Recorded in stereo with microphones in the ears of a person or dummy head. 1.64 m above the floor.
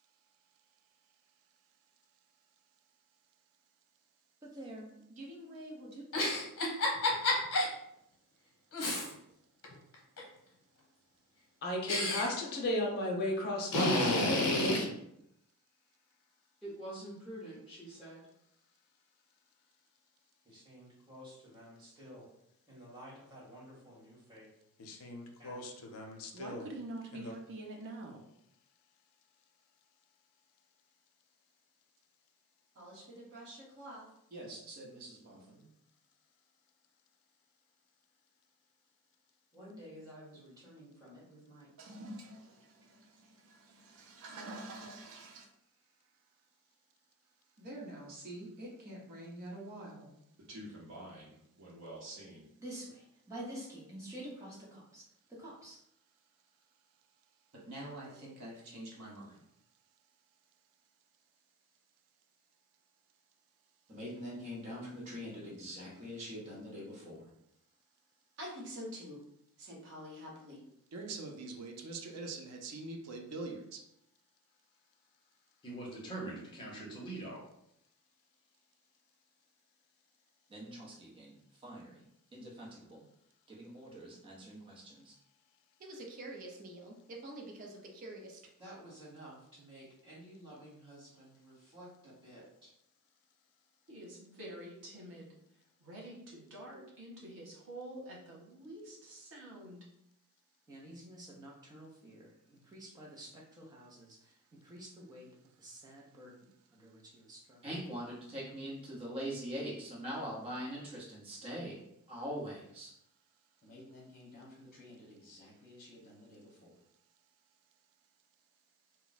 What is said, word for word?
But there, giving way will do. I came past it today on my way across. It wasn't prudent, she said. He seemed close to them still, in the light of that wonderful new faith. He seemed close to them still. Why could he not be happy in it now? Polish fit and brush your cloth. Yes, said Missus Boffin. One day as I was returning from it with my... There now, see, it can't rain yet a while. The two combined, when well seen. This way, by this gate, and straight across the copse. The copse. But now I think I've changed my mind. The maiden then came down from the tree and did exactly as she had done the day before. I think so too, said Polly happily. During some of these waits, Mister Edison had seen me play billiards. He was determined to capture Toledo. Then Trotsky again, fiery, indefatigable, giving orders, answering questions. It was a curious meal, if only because of the curious... That was enough to make any loving husband reflect a bit. He is very timid, ready to dart into his hole at the least sound. The uneasiness of nocturnal fear, increased by the spectral houses, increased the weight of the sad burden under which he was struggling. Hank wanted to take me into the Lazy Eight, so now I'll buy an interest and stay. Always. The maiden then came down from the tree and did exactly as she had done the day before.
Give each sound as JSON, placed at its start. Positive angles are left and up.
{"t": 4.4, "sound": "a woman speaking", "side_deg": -15, "distance_m": 0.5}
{"t": 6.1, "sound": "a giggle", "side_deg": 75, "distance_m": 0.9}
{"t": 11.6, "sound": "a woman speaking", "side_deg": 50, "distance_m": 0.8}
{"t": 13.7, "sound": "a drill", "side_deg": 65, "distance_m": 0.9}
{"t": 16.6, "sound": "a woman speaking", "side_deg": 0, "distance_m": 1.0}
{"t": 20.4, "sound": "a man speaking", "side_deg": -20, "distance_m": 1.3}
{"t": 24.8, "sound": "a man speaking", "side_deg": 80, "distance_m": 0.7}
{"t": 26.3, "sound": "a woman speaking", "side_deg": -65, "distance_m": 0.6}
{"t": 32.8, "sound": "a woman speaking", "side_deg": -70, "distance_m": 1.2}
{"t": 34.3, "sound": "a man speaking", "side_deg": -45, "distance_m": 0.9}
{"t": 39.5, "sound": "a woman speaking", "side_deg": -15, "distance_m": 1.3}
{"t": 41.8, "sound": "a toilet flushing", "side_deg": -70, "distance_m": 0.5}
{"t": 47.6, "sound": "a woman speaking", "side_deg": -45, "distance_m": 0.9}
{"t": 50.4, "sound": "a man speaking", "side_deg": -65, "distance_m": 0.8}
{"t": 52.6, "sound": "a woman speaking", "side_deg": -15, "distance_m": 1.0}
{"t": 57.5, "sound": "a man speaking", "side_deg": -75, "distance_m": 1.2}
{"t": 63.9, "sound": "a man speaking", "side_deg": -35, "distance_m": 1.2}
{"t": 68.4, "sound": "a woman speaking", "side_deg": -60, "distance_m": 1.0}
{"t": 70.9, "sound": "a man speaking", "side_deg": -80, "distance_m": 0.6}
{"t": 75.6, "sound": "a man speaking", "side_deg": 25, "distance_m": 0.9}
{"t": 80.5, "sound": "a man speaking", "side_deg": -25, "distance_m": 0.8}
{"t": 85.8, "sound": "a woman speaking", "side_deg": -45, "distance_m": 0.7}
{"t": 88.6, "sound": "a woman speaking", "side_deg": -25, "distance_m": 1.4}
{"t": 93.9, "sound": "a woman speaking", "side_deg": -65, "distance_m": 1.0}
{"t": 100.7, "sound": "a man speaking", "side_deg": -20, "distance_m": 0.6}
{"t": 107.6, "sound": "a man speaking", "side_deg": -30, "distance_m": 1.0}
{"t": 113.6, "sound": "a man speaking", "side_deg": 40, "distance_m": 0.9}